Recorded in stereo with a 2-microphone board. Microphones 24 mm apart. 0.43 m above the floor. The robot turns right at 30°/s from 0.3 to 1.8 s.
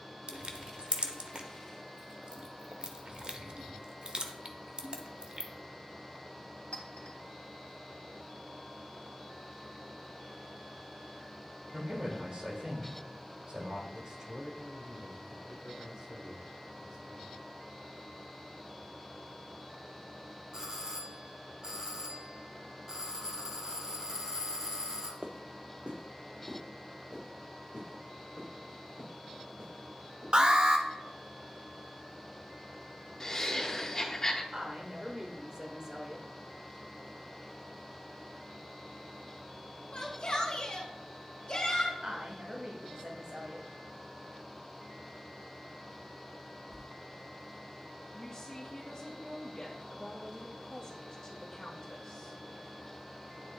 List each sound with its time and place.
0.3 s crushing: 50° right (ahead or behind), 0.6 m; by 5.5 s 45° right (ahead or behind), 0.6 m
6.7 s a clink: 65° left (ahead or behind), 1.7 m
11.7 s a man speaking: 50° right (ahead or behind), 2 m
13.9 s a man speaking: 35° right (ahead or behind), 1.2 m
20.5 s a doorbell: 25° right (ahead or behind), 1.3 m
25.2 s footsteps: 55° right (ahead or behind), 0.7 m; by 30.2 s 70° right (ahead or behind), 7.5 m
30.3 s an alarm: 40° right (ahead or behind), 0.7 m
33.2 s laughter: 20° left (ahead or behind), 0.9 m
34.5 s a woman speaking: 30° right (ahead or behind), 1.2 m
39.9 s a shout: 50° left (ahead or behind), 2 m
42.0 s a woman speaking: 50° right (ahead or behind), 1.1 m
46.7 s a sliding door: 10° left (ahead or behind), 0.5 m
48.1 s a woman speaking: 20° left (ahead or behind), 2 m